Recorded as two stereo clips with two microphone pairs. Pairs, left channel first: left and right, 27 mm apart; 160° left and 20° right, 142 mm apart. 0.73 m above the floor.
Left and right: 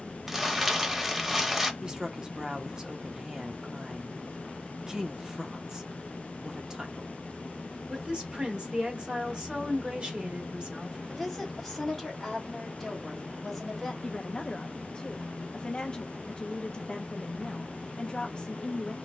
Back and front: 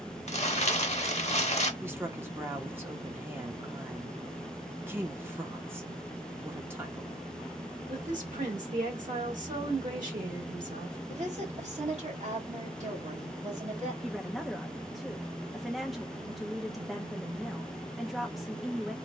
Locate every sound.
0.3 s crumpling: 170° right, 0.8 m
1.8 s a woman speaking: 75° right, 0.9 m
7.9 s a woman speaking: 35° right, 1.8 m
11.1 s a woman speaking: straight ahead, 2 m
14.0 s a woman speaking: 70° left, 0.5 m